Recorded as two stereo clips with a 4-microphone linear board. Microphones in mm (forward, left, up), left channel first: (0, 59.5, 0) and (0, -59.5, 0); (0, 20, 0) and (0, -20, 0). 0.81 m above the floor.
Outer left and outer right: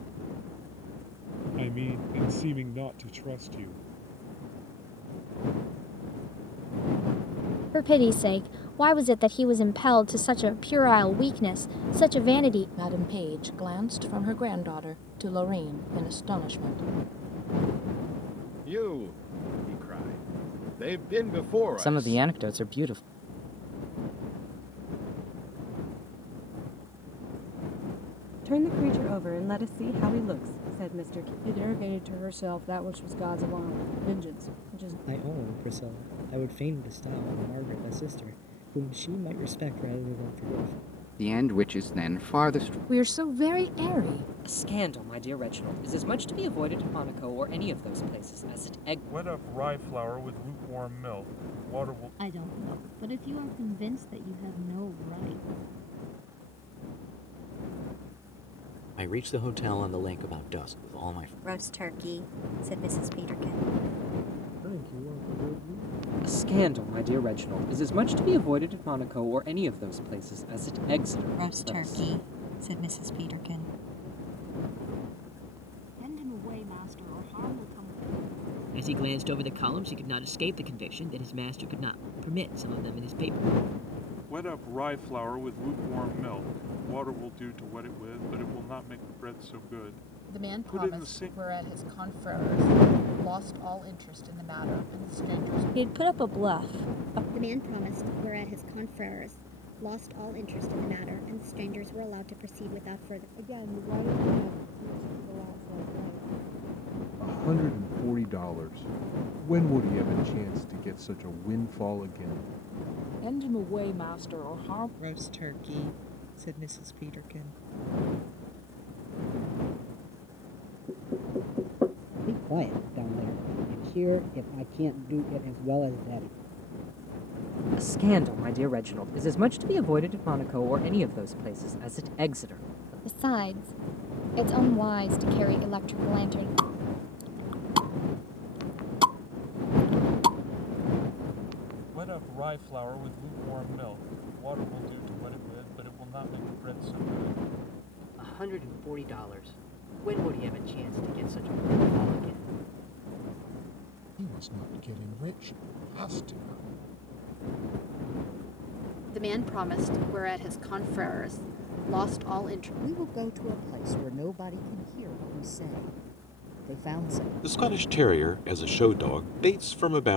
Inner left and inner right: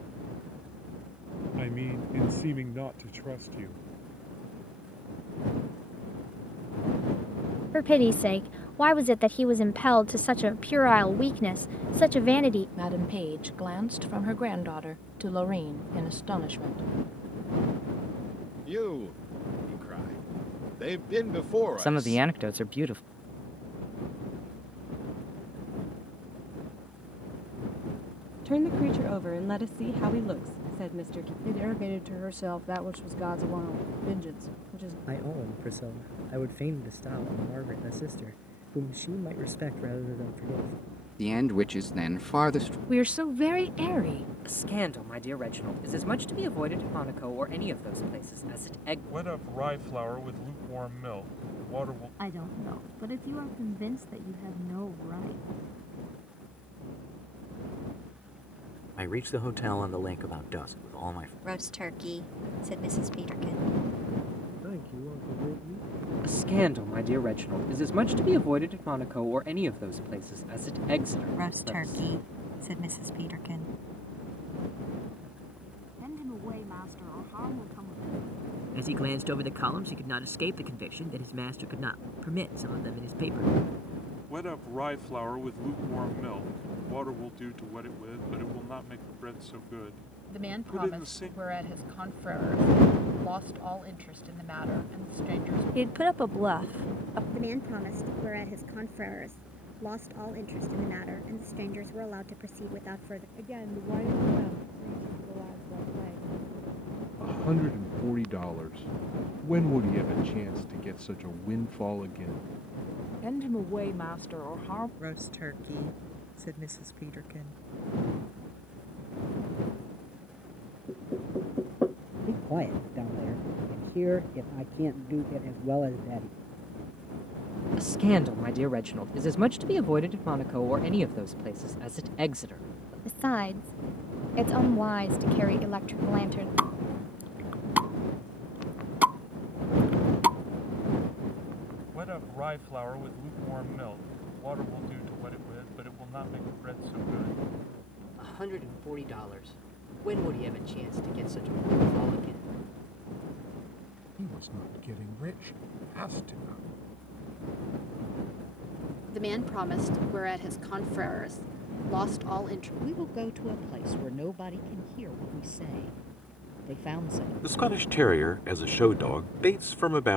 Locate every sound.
1.6 s a man speaking: 65° right (ahead or behind); by 3.8 s 70° right (ahead or behind)
7.7 s a woman speaking: 40° left (ahead or behind)
12.8 s a woman speaking: 40° right (ahead or behind)
18.7 s a man speaking: 10° right (ahead or behind)
21.8 s a man speaking: 40° right (ahead or behind)
28.4 s a woman speaking: 20° right (ahead or behind)
31.4 s a woman speaking: 55° right (ahead or behind)
35.1 s a man speaking: 80° right
41.2 s a man speaking: 10° left (ahead or behind)
42.9 s a woman speaking: 35° right (ahead or behind)
44.5 s a man speaking: 55° left (ahead or behind)
49.1 s a man speaking: 15° right (ahead or behind)
52.2 s a woman speaking: 80° right
59.0 s a man speaking: 80° left
61.4 s a woman speaking: 20° right (ahead or behind)
64.6 s a man speaking: 40° right (ahead or behind)
66.2 s a man speaking: 50° right (ahead or behind)
71.4 s a woman speaking: 55° right (ahead or behind)
76.0 s a woman speaking: 80° right
78.7 s a man speaking: 70° right (ahead or behind)
84.3 s a man speaking: 10° left (ahead or behind)
90.3 s a woman speaking: 40° right (ahead or behind)
95.8 s a woman speaking: 45° right (ahead or behind)
97.3 s a woman speaking: 80° right
103.4 s a woman speaking: 45° right (ahead or behind)
107.2 s a man speaking: 30° left (ahead or behind)
113.2 s a woman speaking: 45° left (ahead or behind)
115.0 s a woman speaking: 80° right
120.9 s knocking: 20° right (ahead or behind)
122.3 s a man speaking: 65° right (ahead or behind)
127.8 s a man speaking: 20° right (ahead or behind)
133.1 s a woman speaking: 45° left (ahead or behind)
136.6 s a pop: 45° right (ahead or behind)
141.9 s a man speaking: 50° right (ahead or behind)
148.2 s a man speaking: 10° left (ahead or behind)
154.2 s a woman speaking: 60° right (ahead or behind)
159.1 s a woman speaking: 5° left (ahead or behind)
162.8 s a woman speaking: 30° right (ahead or behind)
167.4 s a man speaking: 70° left (ahead or behind)